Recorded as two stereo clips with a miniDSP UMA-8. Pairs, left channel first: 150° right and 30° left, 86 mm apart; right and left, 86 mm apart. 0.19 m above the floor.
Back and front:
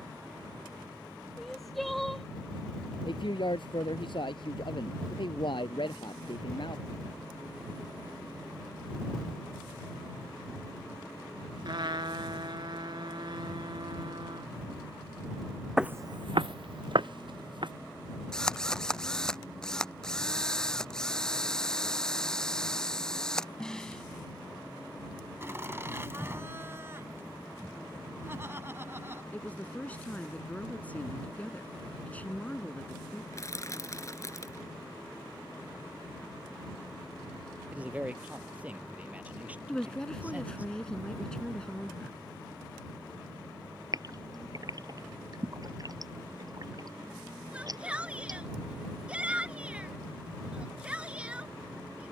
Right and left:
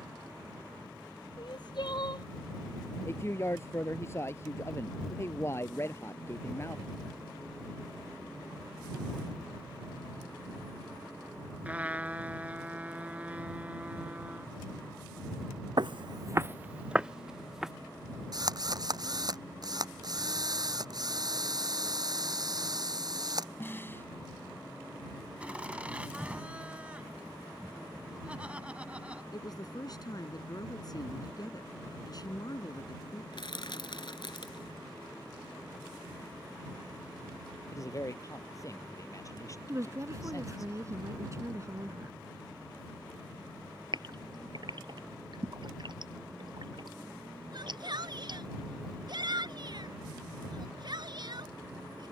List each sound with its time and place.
1.4 s crying: 65° right
3.0 s a man speaking: 145° right
11.7 s a trumpet: 20° left
15.8 s footsteps: 115° left; by 17.7 s 5° left
18.3 s a drill: 125° left
23.6 s a snare drum: 80° right
25.4 s laughter: 30° left
29.3 s a woman speaking: 80° right
33.3 s crushing: 100° right
37.7 s a man speaking: 45° right
39.7 s a woman speaking: 130° left
43.9 s a gasp: 70° left
47.5 s a shout: 105° left